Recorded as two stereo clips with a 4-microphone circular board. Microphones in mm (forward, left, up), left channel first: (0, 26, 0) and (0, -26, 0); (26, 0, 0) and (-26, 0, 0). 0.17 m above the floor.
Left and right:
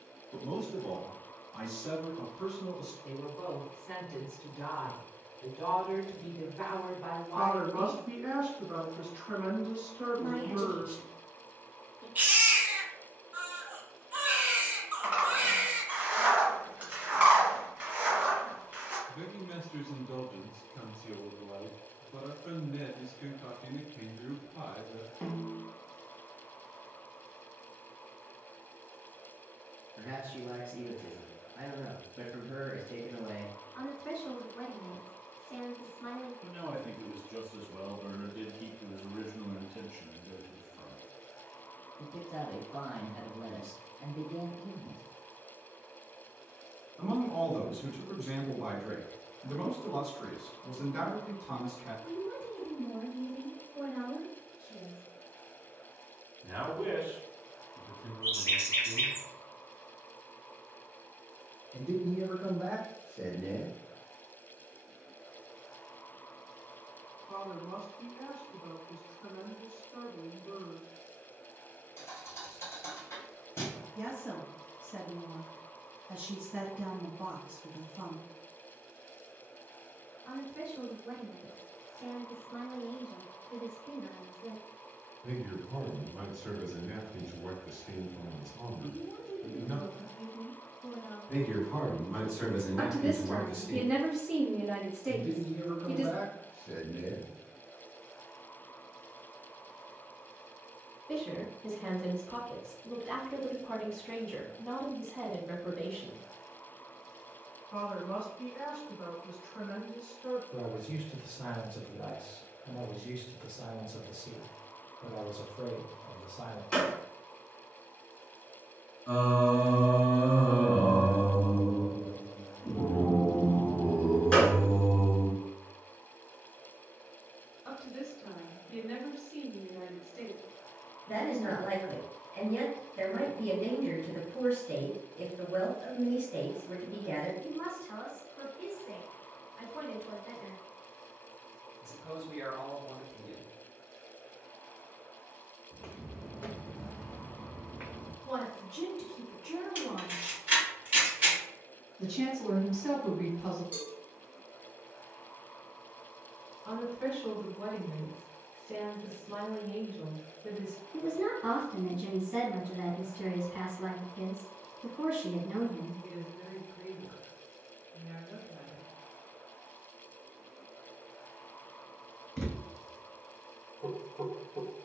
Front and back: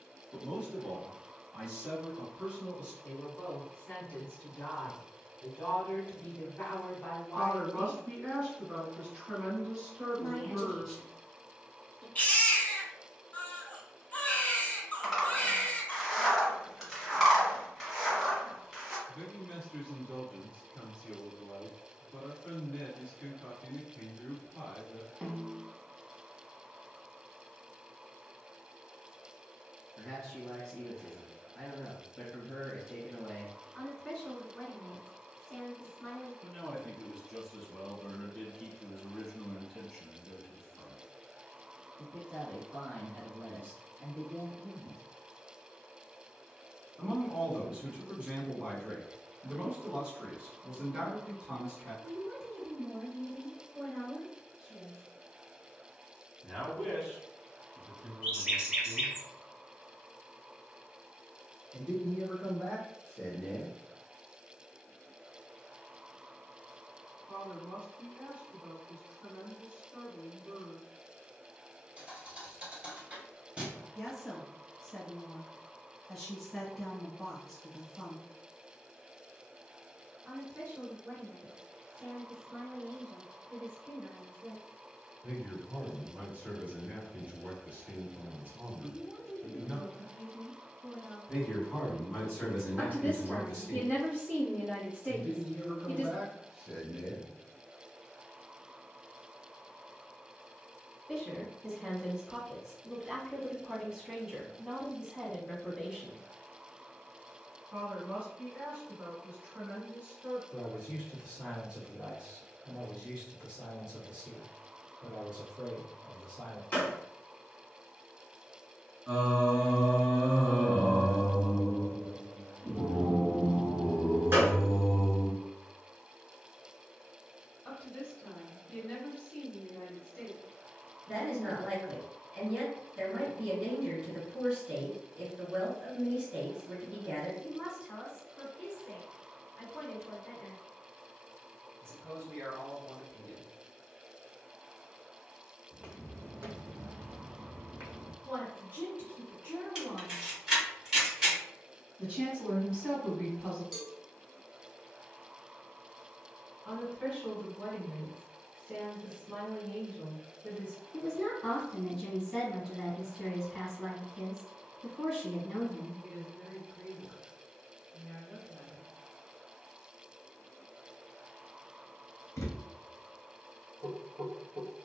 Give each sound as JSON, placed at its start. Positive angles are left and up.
{"t": 0.3, "sound": "a man speaking", "azimuth_deg": 160, "distance_m": 1.1}
{"t": 3.0, "sound": "a woman speaking", "azimuth_deg": 40, "distance_m": 1.2}
{"t": 7.3, "sound": "a woman speaking", "azimuth_deg": -135, "distance_m": 2.0}
{"t": 10.2, "sound": "a woman speaking", "azimuth_deg": 85, "distance_m": 1.6}
{"t": 12.2, "sound": "a baby crying", "azimuth_deg": -55, "distance_m": 0.8}
{"t": 15.0, "sound": "a zipper", "azimuth_deg": -110, "distance_m": 1.4}
{"t": 19.1, "sound": "a man speaking", "azimuth_deg": 150, "distance_m": 1.4}
{"t": 25.2, "sound": "a snare drum", "azimuth_deg": 120, "distance_m": 0.7}
{"t": 30.0, "sound": "a man speaking", "azimuth_deg": -95, "distance_m": 1.3}
{"t": 33.8, "sound": "a woman speaking", "azimuth_deg": 85, "distance_m": 1.9}
{"t": 36.4, "sound": "a man speaking", "azimuth_deg": -90, "distance_m": 1.0}
{"t": 42.0, "sound": "a man speaking", "azimuth_deg": 165, "distance_m": 1.7}
{"t": 47.0, "sound": "a man speaking", "azimuth_deg": -170, "distance_m": 1.0}
{"t": 52.0, "sound": "a woman speaking", "azimuth_deg": 110, "distance_m": 1.6}
{"t": 56.4, "sound": "a man speaking", "azimuth_deg": -115, "distance_m": 2.0}
{"t": 58.2, "sound": "a bird", "azimuth_deg": 110, "distance_m": 1.3}
{"t": 61.7, "sound": "a man speaking", "azimuth_deg": -145, "distance_m": 1.2}
{"t": 67.3, "sound": "a woman speaking", "azimuth_deg": 150, "distance_m": 1.3}
{"t": 72.0, "sound": "a thud", "azimuth_deg": 115, "distance_m": 1.3}
{"t": 74.0, "sound": "a woman speaking", "azimuth_deg": -80, "distance_m": 1.1}
{"t": 80.2, "sound": "a woman speaking", "azimuth_deg": 150, "distance_m": 1.5}
{"t": 85.2, "sound": "a man speaking", "azimuth_deg": 170, "distance_m": 1.7}
{"t": 88.8, "sound": "a woman speaking", "azimuth_deg": 105, "distance_m": 1.3}
{"t": 91.3, "sound": "a man speaking", "azimuth_deg": 75, "distance_m": 1.7}
{"t": 92.8, "sound": "a woman speaking", "azimuth_deg": -175, "distance_m": 1.3}
{"t": 95.1, "sound": "a man speaking", "azimuth_deg": -105, "distance_m": 1.9}
{"t": 101.1, "sound": "a woman speaking", "azimuth_deg": 130, "distance_m": 1.0}
{"t": 107.7, "sound": "a woman speaking", "azimuth_deg": 145, "distance_m": 1.4}
{"t": 110.5, "sound": "a man speaking", "azimuth_deg": 120, "distance_m": 1.2}
{"t": 116.7, "sound": "a gunshot", "azimuth_deg": 35, "distance_m": 1.7}
{"t": 119.1, "sound": "singing", "azimuth_deg": 95, "distance_m": 2.0}
{"t": 124.3, "sound": "a gunshot", "azimuth_deg": 155, "distance_m": 1.0}
{"t": 127.7, "sound": "a woman speaking", "azimuth_deg": 25, "distance_m": 1.1}
{"t": 131.1, "sound": "a woman speaking", "azimuth_deg": 110, "distance_m": 1.7}
{"t": 137.4, "sound": "a woman speaking", "azimuth_deg": 120, "distance_m": 1.6}
{"t": 141.8, "sound": "a man speaking", "azimuth_deg": -170, "distance_m": 1.9}
{"t": 145.7, "sound": "footsteps", "azimuth_deg": 115, "distance_m": 0.8}
{"t": 148.2, "sound": "a woman speaking", "azimuth_deg": 180, "distance_m": 1.6}
{"t": 149.8, "sound": "a camera shutter", "azimuth_deg": -120, "distance_m": 1.8}
{"t": 152.0, "sound": "a woman speaking", "azimuth_deg": 155, "distance_m": 1.0}
{"t": 153.7, "sound": "a cowbell", "azimuth_deg": -105, "distance_m": 1.0}
{"t": 156.7, "sound": "a woman speaking", "azimuth_deg": -145, "distance_m": 1.2}
{"t": 160.9, "sound": "a woman speaking", "azimuth_deg": -120, "distance_m": 1.3}
{"t": 166.0, "sound": "a woman speaking", "azimuth_deg": 180, "distance_m": 1.9}
{"t": 172.4, "sound": "a thud", "azimuth_deg": 5, "distance_m": 0.7}
{"t": 173.8, "sound": "knocking", "azimuth_deg": 165, "distance_m": 1.1}